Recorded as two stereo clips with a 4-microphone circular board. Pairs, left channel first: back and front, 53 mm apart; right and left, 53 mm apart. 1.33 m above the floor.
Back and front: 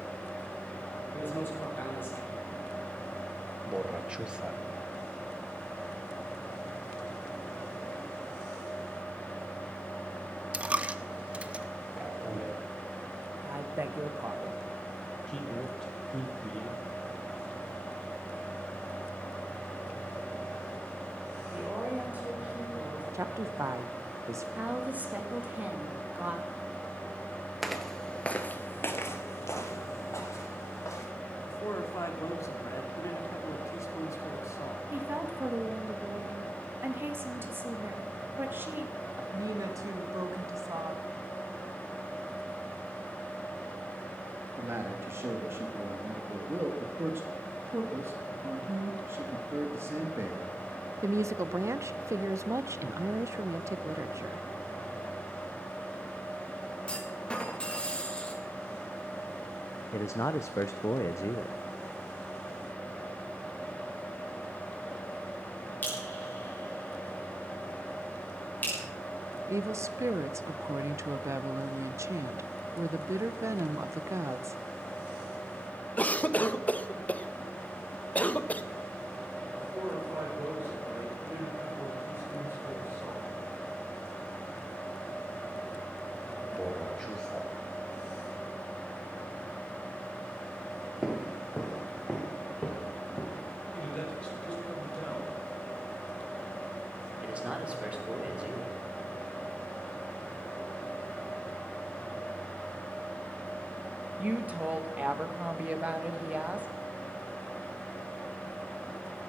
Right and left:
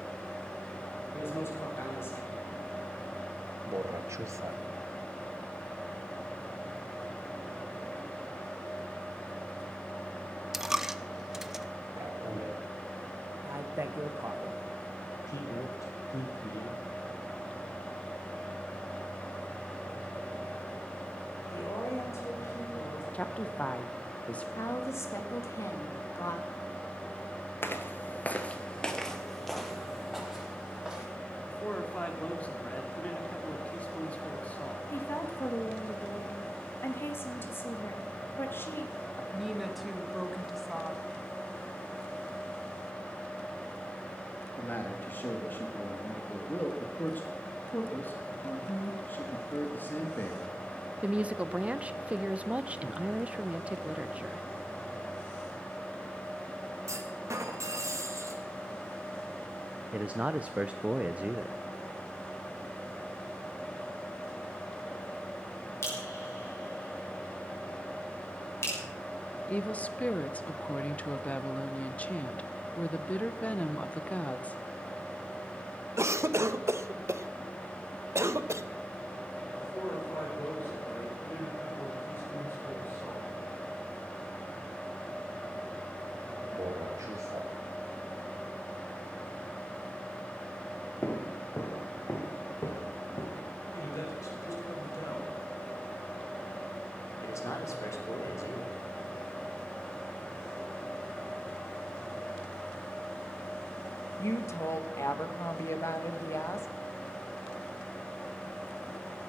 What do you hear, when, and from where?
1.1 s a man speaking: 130° right, 6.5 m
3.7 s a man speaking: 70° left, 0.8 m
10.5 s a dropped coin: 20° left, 0.7 m
12.0 s a man speaking: 80° left, 5 m
13.4 s a man speaking: 45° left, 1.4 m
15.3 s a man speaking: 100° right, 1.2 m
21.5 s a woman speaking: 60° right, 6.5 m
23.1 s a woman speaking: 25° right, 0.9 m
24.6 s a woman speaking: 60° right, 2 m
27.6 s footsteps: 90° right, 1.7 m; by 31.1 s 165° left, 4 m
31.4 s a man speaking: 155° right, 2.5 m
34.9 s a woman speaking: 45° right, 2.5 m
39.3 s a woman speaking: straight ahead, 2.0 m
44.6 s a man speaking: 40° right, 1.7 m
51.0 s a woman speaking: 25° left, 0.7 m
56.9 s a clunk: 110° left, 2.5 m
59.9 s a man speaking: 155° left, 0.5 m
65.8 s dripping: 125° right, 7 m
69.5 s a woman speaking: 25° right, 0.7 m
76.0 s a cough: 120° left, 1.1 m
79.5 s a man speaking: 40° right, 6.5 m
86.5 s a man speaking: 90° left, 1.9 m
91.0 s footsteps: 80° right, 1.5 m; by 93.5 s 115° right, 3 m
93.7 s a man speaking: 110° right, 6 m
97.2 s a man speaking: 65° right, 3.5 m
104.2 s a woman speaking: 60° right, 1.6 m